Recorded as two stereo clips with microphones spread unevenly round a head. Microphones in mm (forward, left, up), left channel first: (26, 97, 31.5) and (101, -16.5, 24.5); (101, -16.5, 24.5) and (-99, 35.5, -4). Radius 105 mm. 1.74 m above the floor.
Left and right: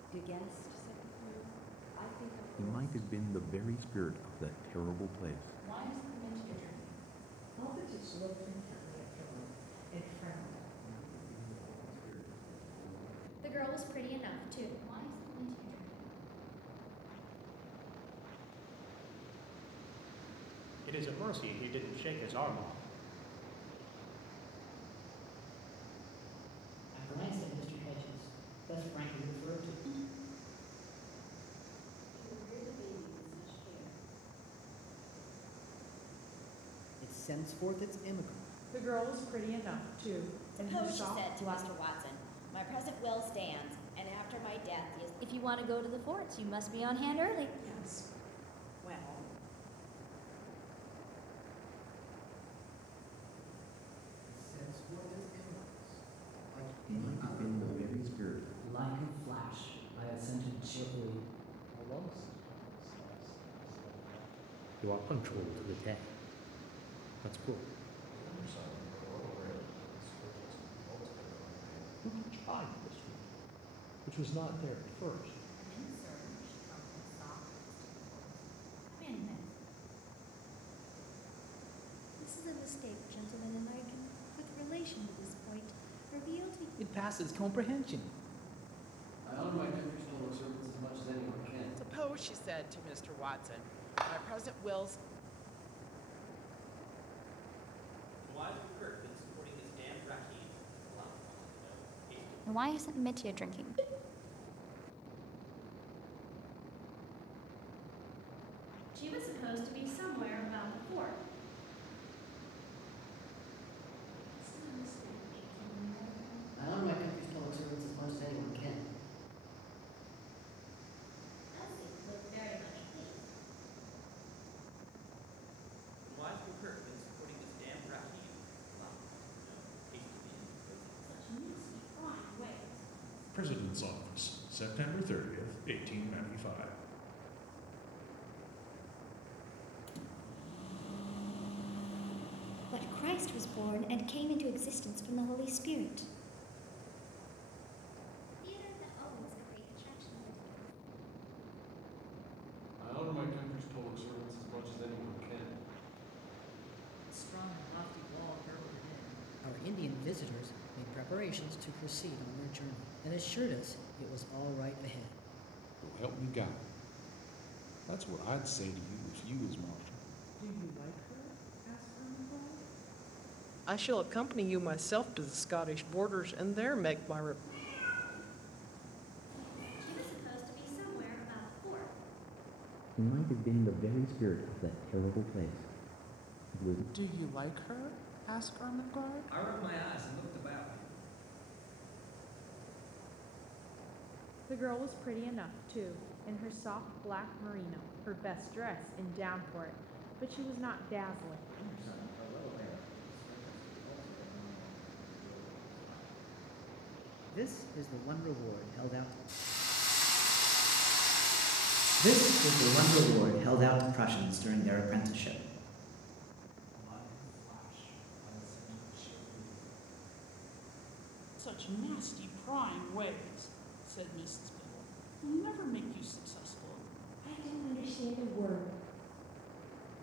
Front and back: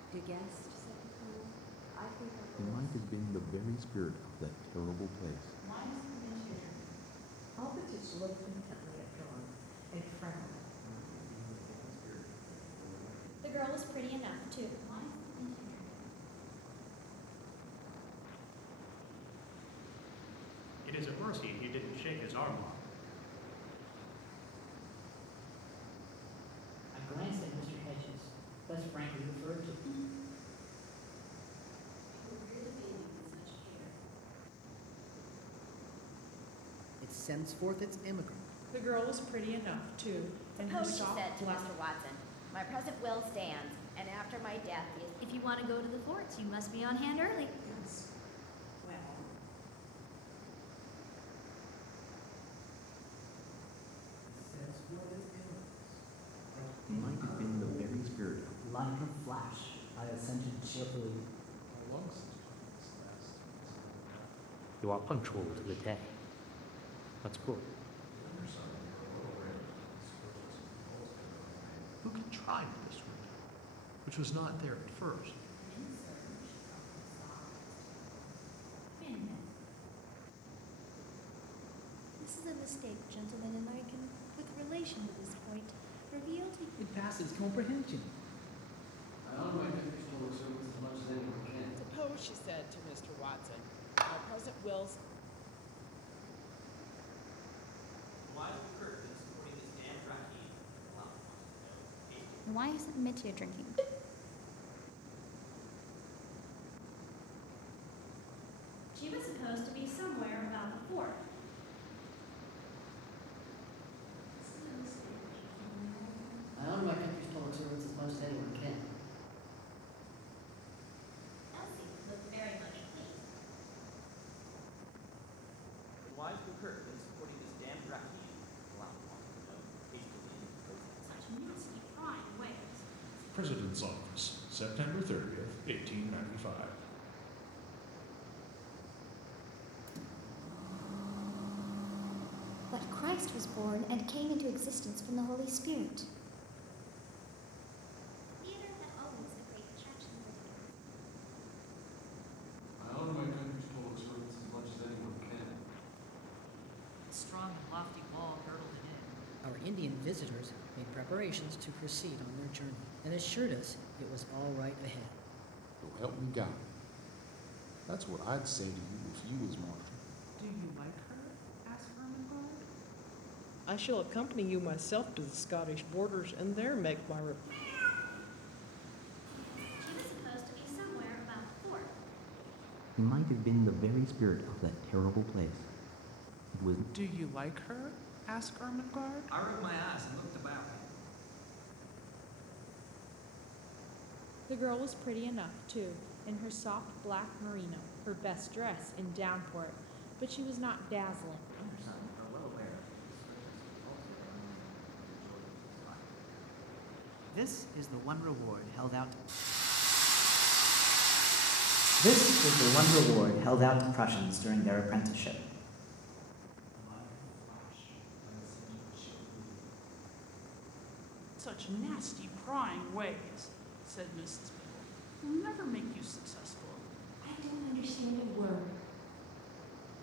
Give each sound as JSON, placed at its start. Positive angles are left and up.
{"t": 0.1, "sound": "a woman speaking", "azimuth_deg": 125, "distance_m": 0.9}
{"t": 2.6, "sound": "a man speaking", "azimuth_deg": 50, "distance_m": 0.6}
{"t": 5.6, "sound": "a woman speaking", "azimuth_deg": -5, "distance_m": 8.0}
{"t": 7.6, "sound": "a woman speaking", "azimuth_deg": -115, "distance_m": 2.0}
{"t": 10.8, "sound": "a man speaking", "azimuth_deg": 140, "distance_m": 4.5}
{"t": 13.4, "sound": "a woman speaking", "azimuth_deg": 100, "distance_m": 2.5}
{"t": 14.8, "sound": "a woman speaking", "azimuth_deg": 0, "distance_m": 8.5}
{"t": 20.9, "sound": "a man speaking", "azimuth_deg": 0, "distance_m": 1.9}
{"t": 26.9, "sound": "a man speaking", "azimuth_deg": 85, "distance_m": 4.5}
{"t": 29.9, "sound": "a ringtone", "azimuth_deg": -10, "distance_m": 3.0}
{"t": 32.1, "sound": "a woman speaking", "azimuth_deg": -175, "distance_m": 6.0}
{"t": 37.0, "sound": "a man speaking", "azimuth_deg": 120, "distance_m": 1.0}
{"t": 38.7, "sound": "a woman speaking", "azimuth_deg": -140, "distance_m": 1.8}
{"t": 40.6, "sound": "a woman speaking", "azimuth_deg": 80, "distance_m": 1.5}
{"t": 45.2, "sound": "a woman speaking", "azimuth_deg": 0, "distance_m": 1.3}
{"t": 47.6, "sound": "a woman speaking", "azimuth_deg": 30, "distance_m": 5.0}
{"t": 54.2, "sound": "a man speaking", "azimuth_deg": -55, "distance_m": 8.5}
{"t": 56.9, "sound": "a man speaking", "azimuth_deg": -110, "distance_m": 2.0}
{"t": 58.6, "sound": "a man speaking", "azimuth_deg": -95, "distance_m": 1.7}
{"t": 61.7, "sound": "a man speaking", "azimuth_deg": -170, "distance_m": 1.2}
{"t": 64.8, "sound": "a man speaking", "azimuth_deg": -100, "distance_m": 0.9}
{"t": 68.1, "sound": "a man speaking", "azimuth_deg": 0, "distance_m": 8.5}
{"t": 72.0, "sound": "a man speaking", "azimuth_deg": -170, "distance_m": 1.4}
{"t": 75.6, "sound": "a woman speaking", "azimuth_deg": 45, "distance_m": 4.0}
{"t": 82.2, "sound": "a woman speaking", "azimuth_deg": 110, "distance_m": 1.4}
{"t": 86.8, "sound": "a man speaking", "azimuth_deg": 30, "distance_m": 1.0}
{"t": 89.2, "sound": "a man speaking", "azimuth_deg": -35, "distance_m": 5.5}
{"t": 91.8, "sound": "a woman speaking", "azimuth_deg": 30, "distance_m": 0.8}
{"t": 94.0, "sound": "a clap", "azimuth_deg": -145, "distance_m": 1.0}
{"t": 98.2, "sound": "a man speaking", "azimuth_deg": -20, "distance_m": 6.5}
{"t": 102.5, "sound": "a woman speaking", "azimuth_deg": 35, "distance_m": 0.6}
{"t": 103.8, "sound": "a cowbell", "azimuth_deg": -95, "distance_m": 0.9}
{"t": 109.0, "sound": "a woman speaking", "azimuth_deg": -65, "distance_m": 4.0}
{"t": 114.3, "sound": "a woman speaking", "azimuth_deg": -30, "distance_m": 6.5}
{"t": 116.6, "sound": "a man speaking", "azimuth_deg": 105, "distance_m": 5.0}
{"t": 121.5, "sound": "a woman speaking", "azimuth_deg": 170, "distance_m": 3.0}
{"t": 126.0, "sound": "a man speaking", "azimuth_deg": -90, "distance_m": 2.5}
{"t": 131.0, "sound": "a woman speaking", "azimuth_deg": -175, "distance_m": 3.0}
{"t": 133.3, "sound": "a man speaking", "azimuth_deg": 100, "distance_m": 1.7}
{"t": 139.9, "sound": "a microwave", "azimuth_deg": 90, "distance_m": 1.0}
{"t": 142.7, "sound": "a woman speaking", "azimuth_deg": 90, "distance_m": 1.4}
{"t": 148.3, "sound": "a woman speaking", "azimuth_deg": 125, "distance_m": 2.5}
{"t": 152.8, "sound": "a man speaking", "azimuth_deg": -20, "distance_m": 6.5}
{"t": 157.1, "sound": "a man speaking", "azimuth_deg": 155, "distance_m": 1.6}
{"t": 159.4, "sound": "a man speaking", "azimuth_deg": 120, "distance_m": 0.9}
{"t": 165.8, "sound": "a man speaking", "azimuth_deg": 95, "distance_m": 1.2}
{"t": 170.4, "sound": "a woman speaking", "azimuth_deg": 175, "distance_m": 1.1}
{"t": 173.7, "sound": "a woman speaking", "azimuth_deg": 35, "distance_m": 0.6}
{"t": 177.4, "sound": "a cat meowing", "azimuth_deg": -165, "distance_m": 2.5}
{"t": 179.8, "sound": "a woman speaking", "azimuth_deg": 135, "distance_m": 2.5}
{"t": 183.0, "sound": "a man speaking", "azimuth_deg": 175, "distance_m": 0.6}
{"t": 186.9, "sound": "a woman speaking", "azimuth_deg": 70, "distance_m": 1.0}
{"t": 189.3, "sound": "a man speaking", "azimuth_deg": 145, "distance_m": 3.0}
{"t": 194.5, "sound": "a woman speaking", "azimuth_deg": -135, "distance_m": 0.5}
{"t": 201.5, "sound": "a man speaking", "azimuth_deg": 145, "distance_m": 1.5}
{"t": 207.3, "sound": "a man speaking", "azimuth_deg": 165, "distance_m": 0.9}
{"t": 209.3, "sound": "a drill", "azimuth_deg": 130, "distance_m": 6.0}
{"t": 212.0, "sound": "a man speaking", "azimuth_deg": -90, "distance_m": 2.0}
{"t": 216.7, "sound": "a man speaking", "azimuth_deg": -50, "distance_m": 8.0}
{"t": 221.4, "sound": "a woman speaking", "azimuth_deg": 75, "distance_m": 1.7}
{"t": 227.2, "sound": "a woman speaking", "azimuth_deg": -175, "distance_m": 1.9}